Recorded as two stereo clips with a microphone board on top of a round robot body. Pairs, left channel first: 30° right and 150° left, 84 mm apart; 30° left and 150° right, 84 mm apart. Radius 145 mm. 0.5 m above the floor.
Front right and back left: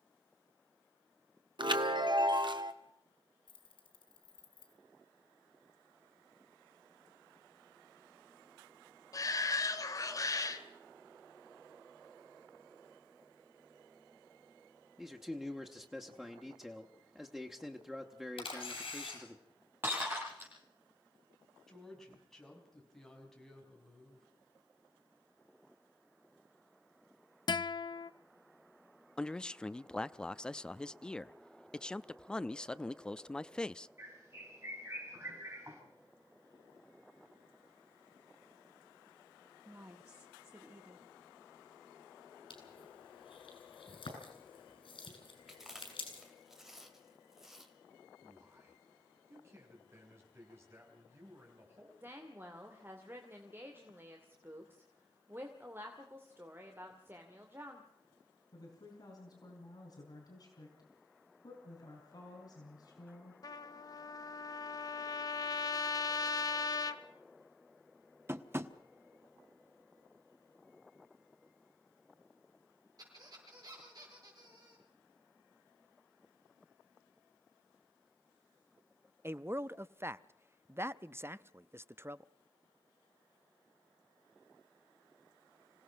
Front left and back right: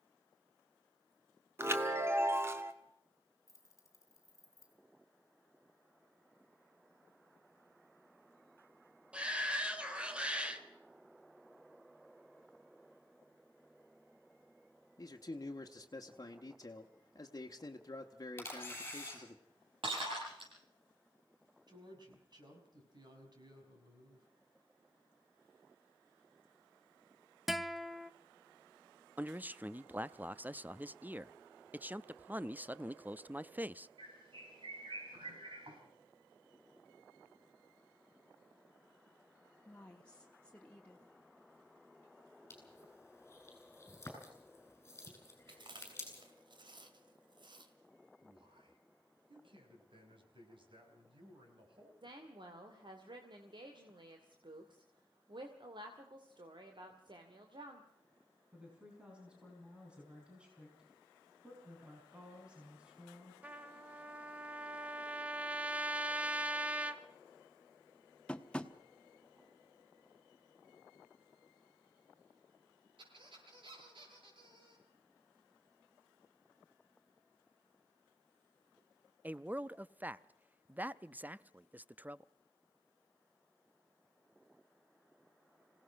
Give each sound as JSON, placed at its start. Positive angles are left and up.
{"t": 1.6, "sound": "a chime", "azimuth_deg": 155, "distance_m": 1.7}
{"t": 3.5, "sound": "keys jangling", "azimuth_deg": -25, "distance_m": 5.0}
{"t": 9.1, "sound": "a shout", "azimuth_deg": -70, "distance_m": 3.0}
{"t": 15.0, "sound": "a man speaking", "azimuth_deg": 70, "distance_m": 1.4}
{"t": 18.4, "sound": "a camera shutter", "azimuth_deg": -35, "distance_m": 9.0}
{"t": 19.8, "sound": "breaking glass", "azimuth_deg": -145, "distance_m": 9.5}
{"t": 21.7, "sound": "a woman speaking", "azimuth_deg": -115, "distance_m": 6.0}
{"t": 27.5, "sound": "a guitar", "azimuth_deg": -60, "distance_m": 0.6}
{"t": 29.2, "sound": "a man speaking", "azimuth_deg": -100, "distance_m": 0.8}
{"t": 34.0, "sound": "a bird", "azimuth_deg": -150, "distance_m": 6.5}
{"t": 39.6, "sound": "a woman speaking", "azimuth_deg": 100, "distance_m": 1.7}
{"t": 42.5, "sound": "crushing", "azimuth_deg": -30, "distance_m": 7.5}
{"t": 45.5, "sound": "chewing", "azimuth_deg": -125, "distance_m": 2.5}
{"t": 48.2, "sound": "a man speaking", "azimuth_deg": -150, "distance_m": 5.5}
{"t": 52.0, "sound": "a woman speaking", "azimuth_deg": -150, "distance_m": 2.5}
{"t": 58.5, "sound": "a woman speaking", "azimuth_deg": -70, "distance_m": 5.0}
{"t": 63.4, "sound": "a trumpet", "azimuth_deg": -75, "distance_m": 0.9}
{"t": 68.3, "sound": "tapping", "azimuth_deg": 105, "distance_m": 1.3}
{"t": 73.0, "sound": "a squeak", "azimuth_deg": -165, "distance_m": 7.5}
{"t": 79.2, "sound": "a man speaking", "azimuth_deg": 165, "distance_m": 0.8}